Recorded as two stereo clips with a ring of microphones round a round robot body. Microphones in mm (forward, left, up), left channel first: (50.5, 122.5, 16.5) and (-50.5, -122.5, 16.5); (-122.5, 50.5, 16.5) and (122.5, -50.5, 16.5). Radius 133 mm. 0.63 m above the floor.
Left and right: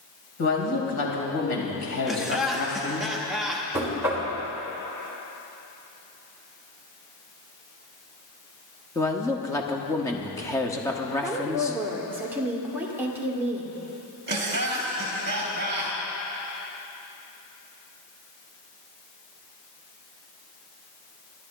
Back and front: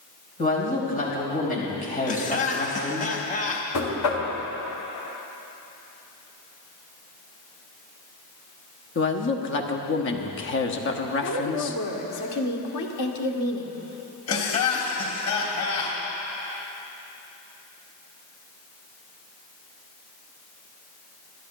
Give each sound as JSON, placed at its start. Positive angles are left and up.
{"t": 0.4, "sound": "a woman speaking", "azimuth_deg": 95, "distance_m": 3.5}
{"t": 2.1, "sound": "laughter", "azimuth_deg": 160, "distance_m": 0.8}
{"t": 3.7, "sound": "knocking", "azimuth_deg": 165, "distance_m": 2.0}
{"t": 8.9, "sound": "a woman speaking", "azimuth_deg": 145, "distance_m": 1.1}
{"t": 11.2, "sound": "a woman speaking", "azimuth_deg": 165, "distance_m": 1.7}
{"t": 14.3, "sound": "laughter", "azimuth_deg": -165, "distance_m": 3.0}